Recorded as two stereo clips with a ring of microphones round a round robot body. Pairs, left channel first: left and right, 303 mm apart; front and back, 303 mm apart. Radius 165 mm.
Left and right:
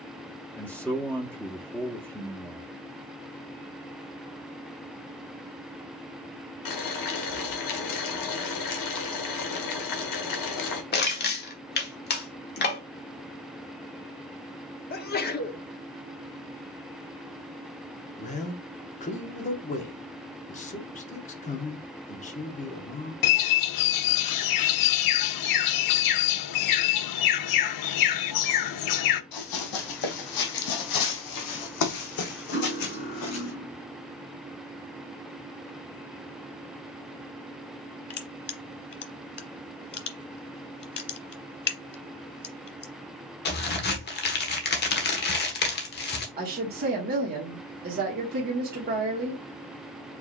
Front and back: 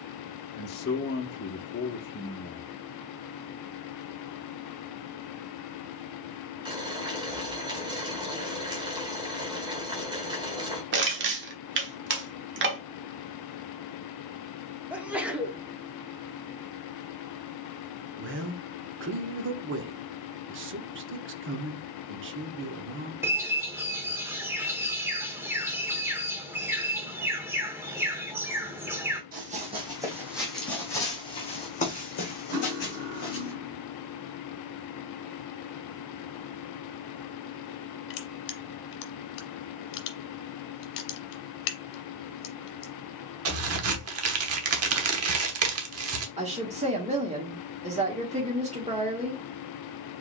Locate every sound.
0.6 s a man speaking: 10° left, 0.9 m
6.7 s boiling: 105° left, 1.4 m
10.9 s crushing: 140° left, 1.2 m
14.9 s a sneeze: 100° left, 0.9 m
18.2 s a man speaking: 150° left, 0.8 m
23.2 s a bird: 100° left, 0.6 m
29.3 s running footsteps: 115° left, 1.4 m; by 33.5 s 55° left, 2.5 m
32.5 s cutlery clinking: 145° left, 1.3 m
38.1 s crushing: 35° left, 1.3 m
43.5 s a crack: 145° left, 1.1 m
46.4 s a woman speaking: 130° right, 1.3 m